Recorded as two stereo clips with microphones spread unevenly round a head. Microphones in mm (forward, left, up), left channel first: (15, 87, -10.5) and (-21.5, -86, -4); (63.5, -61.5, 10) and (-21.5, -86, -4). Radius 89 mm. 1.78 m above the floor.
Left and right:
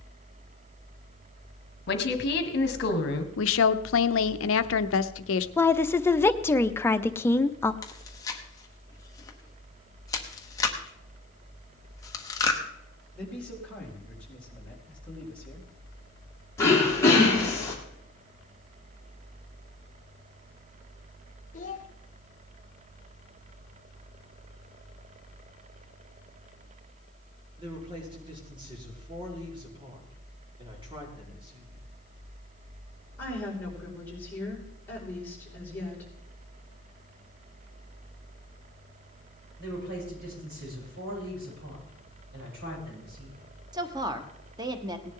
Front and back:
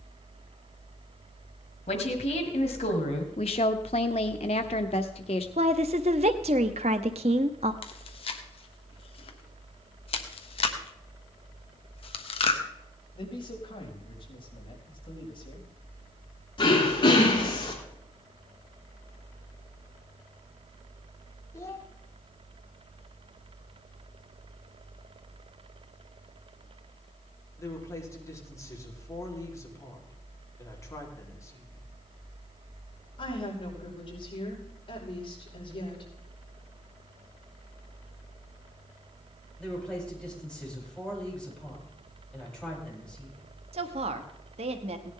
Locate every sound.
1.9 s a woman speaking: 45° left, 1.6 m
3.4 s a woman speaking: 60° left, 0.8 m
5.6 s a woman speaking: 155° left, 0.7 m
7.8 s chewing: 5° left, 1.2 m
13.2 s a man speaking: 5° right, 4 m
16.6 s throat clearing: 5° left, 3 m
21.5 s a child speaking: 50° left, 1.2 m
27.6 s a woman speaking: 40° right, 4 m
33.2 s a woman speaking: straight ahead, 5.5 m
39.6 s a woman speaking: 65° right, 9 m
43.7 s a woman speaking: 170° right, 1.2 m